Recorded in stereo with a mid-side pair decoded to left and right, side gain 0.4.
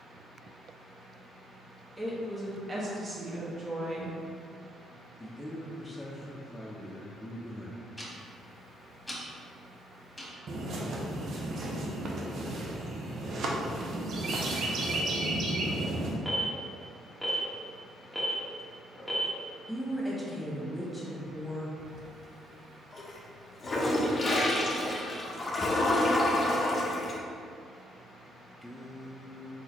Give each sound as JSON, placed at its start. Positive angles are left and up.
{"t": 2.0, "sound": "a woman speaking", "azimuth_deg": -20, "distance_m": 1.2}
{"t": 5.2, "sound": "a man speaking", "azimuth_deg": 15, "distance_m": 0.8}
{"t": 8.0, "sound": "ticking", "azimuth_deg": 15, "distance_m": 1.4}
{"t": 10.5, "sound": "a bird", "azimuth_deg": -65, "distance_m": 0.7}
{"t": 16.2, "sound": "an alarm", "azimuth_deg": 0, "distance_m": 1.2}
{"t": 19.7, "sound": "a woman speaking", "azimuth_deg": 5, "distance_m": 1.7}
{"t": 21.8, "sound": "a toilet flushing", "azimuth_deg": 35, "distance_m": 0.8}
{"t": 28.6, "sound": "singing", "azimuth_deg": 0, "distance_m": 0.6}